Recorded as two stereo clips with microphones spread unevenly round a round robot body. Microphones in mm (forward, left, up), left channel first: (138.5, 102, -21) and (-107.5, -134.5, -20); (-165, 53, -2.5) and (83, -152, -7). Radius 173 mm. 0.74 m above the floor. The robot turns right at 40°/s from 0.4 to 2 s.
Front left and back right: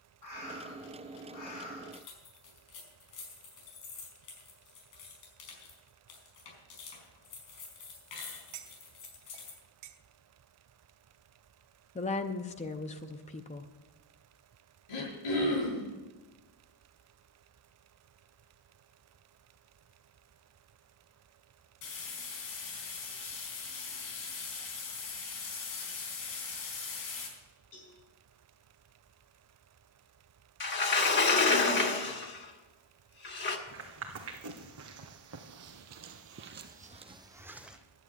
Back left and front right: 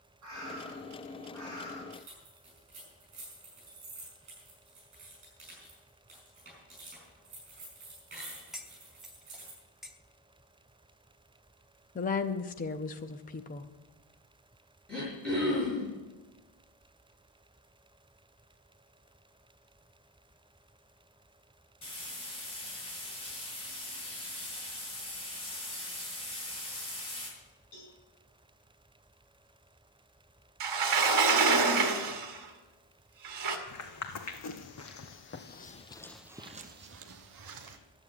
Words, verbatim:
The landing stair was full of people.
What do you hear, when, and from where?
0.2 s a bird: 15° left, 5 m; by 1.8 s 70° left, 5 m
1.9 s keys jangling: 30° left, 4.5 m
8.5 s cutlery clinking: 130° right, 0.9 m
11.9 s a woman speaking: 95° left, 0.5 m
14.9 s throat clearing: 55° left, 6 m
21.8 s frying: 65° left, 3.5 m
27.7 s a cowbell: 95° left, 6 m
30.6 s a sliding door: 15° right, 1.3 m
33.7 s footsteps: 170° left, 2 m; by 37.8 s 50° right, 1.4 m